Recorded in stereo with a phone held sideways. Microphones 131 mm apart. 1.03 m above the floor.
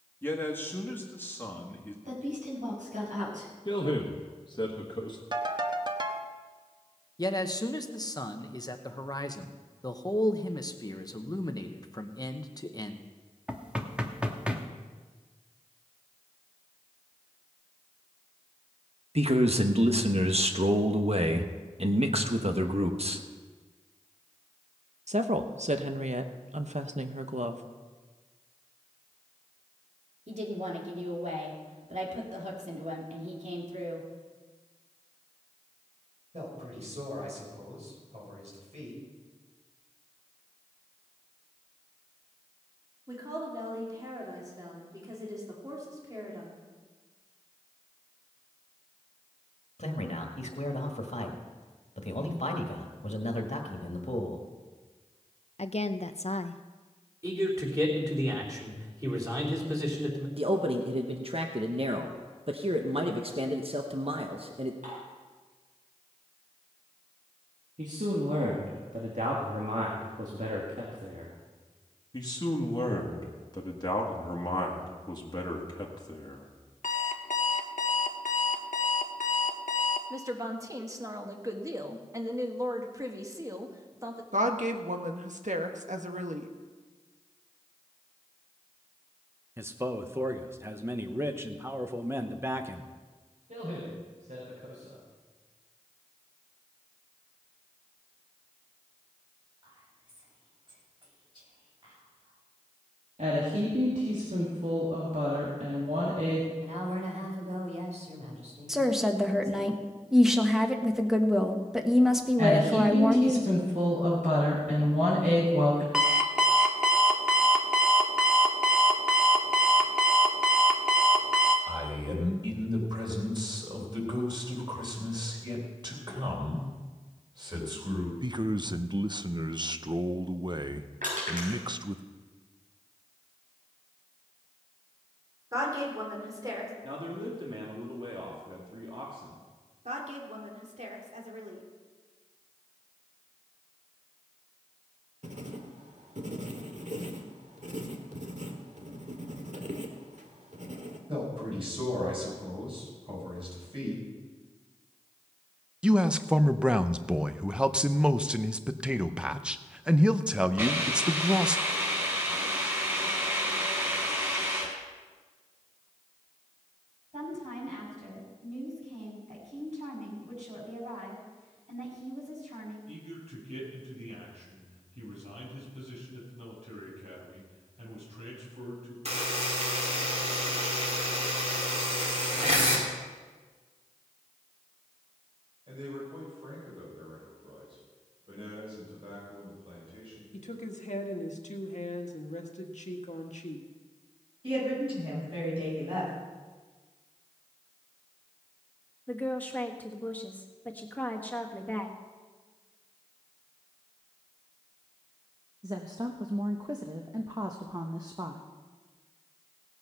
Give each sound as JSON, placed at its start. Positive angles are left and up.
{"t": 0.2, "sound": "a man speaking", "side_deg": 15, "distance_m": 2.0}
{"t": 2.0, "sound": "a woman speaking", "side_deg": -80, "distance_m": 6.0}
{"t": 3.6, "sound": "a man speaking", "side_deg": 35, "distance_m": 1.3}
{"t": 5.3, "sound": "a ringtone", "side_deg": -35, "distance_m": 1.0}
{"t": 7.2, "sound": "a man speaking", "side_deg": 30, "distance_m": 0.9}
{"t": 13.5, "sound": "knocking", "side_deg": -10, "distance_m": 1.0}
{"t": 19.1, "sound": "a man speaking", "side_deg": -55, "distance_m": 1.1}
{"t": 25.1, "sound": "a woman speaking", "side_deg": -65, "distance_m": 0.9}
{"t": 30.3, "sound": "a woman speaking", "side_deg": -65, "distance_m": 2.5}
{"t": 36.3, "sound": "a man speaking", "side_deg": -60, "distance_m": 6.0}
{"t": 43.1, "sound": "a woman speaking", "side_deg": -25, "distance_m": 3.0}
{"t": 49.8, "sound": "a man speaking", "side_deg": 60, "distance_m": 1.7}
{"t": 55.6, "sound": "a woman speaking", "side_deg": 55, "distance_m": 0.6}
{"t": 57.2, "sound": "a man speaking", "side_deg": -25, "distance_m": 3.5}
{"t": 60.4, "sound": "a man speaking", "side_deg": -50, "distance_m": 1.0}
{"t": 64.8, "sound": "dishes clattering", "side_deg": -80, "distance_m": 7.5}
{"t": 67.8, "sound": "a man speaking", "side_deg": -70, "distance_m": 1.8}
{"t": 72.1, "sound": "a man speaking", "side_deg": 30, "distance_m": 1.8}
{"t": 76.8, "sound": "an alarm clock", "side_deg": 70, "distance_m": 1.2}
{"t": 80.1, "sound": "a woman speaking", "side_deg": -25, "distance_m": 1.5}
{"t": 84.3, "sound": "a woman speaking", "side_deg": -70, "distance_m": 1.2}
{"t": 89.6, "sound": "a man speaking", "side_deg": -20, "distance_m": 0.9}
{"t": 93.5, "sound": "a man speaking", "side_deg": -70, "distance_m": 5.0}
{"t": 99.6, "sound": "whispering", "side_deg": -40, "distance_m": 7.0}
{"t": 103.2, "sound": "a woman speaking", "side_deg": -70, "distance_m": 2.5}
{"t": 106.6, "sound": "a woman speaking", "side_deg": -60, "distance_m": 4.0}
{"t": 108.7, "sound": "a woman speaking", "side_deg": -5, "distance_m": 1.3}
{"t": 112.4, "sound": "a woman speaking", "side_deg": -75, "distance_m": 5.0}
{"t": 115.9, "sound": "an alarm clock", "side_deg": -5, "distance_m": 1.4}
{"t": 121.7, "sound": "a man speaking", "side_deg": -35, "distance_m": 3.5}
{"t": 128.2, "sound": "a man speaking", "side_deg": -35, "distance_m": 0.6}
{"t": 131.0, "sound": "crushing", "side_deg": -85, "distance_m": 7.5}
{"t": 135.5, "sound": "a woman speaking", "side_deg": -25, "distance_m": 3.5}
{"t": 136.8, "sound": "a man speaking", "side_deg": -40, "distance_m": 2.0}
{"t": 139.8, "sound": "a woman speaking", "side_deg": -60, "distance_m": 2.5}
{"t": 145.2, "sound": "writing", "side_deg": -65, "distance_m": 1.4}
{"t": 151.1, "sound": "a man speaking", "side_deg": -45, "distance_m": 5.5}
{"t": 155.8, "sound": "a man speaking", "side_deg": -10, "distance_m": 0.6}
{"t": 160.6, "sound": "a hiss", "side_deg": -20, "distance_m": 3.5}
{"t": 167.1, "sound": "a woman speaking", "side_deg": -70, "distance_m": 6.0}
{"t": 172.9, "sound": "a man speaking", "side_deg": -60, "distance_m": 5.5}
{"t": 179.1, "sound": "a buzzer", "side_deg": -55, "distance_m": 3.0}
{"t": 185.7, "sound": "a man speaking", "side_deg": -45, "distance_m": 5.5}
{"t": 190.3, "sound": "a woman speaking", "side_deg": 65, "distance_m": 1.5}
{"t": 194.4, "sound": "a woman speaking", "side_deg": -45, "distance_m": 7.5}
{"t": 199.1, "sound": "a woman speaking", "side_deg": 10, "distance_m": 1.4}
{"t": 205.6, "sound": "a woman speaking", "side_deg": -30, "distance_m": 0.8}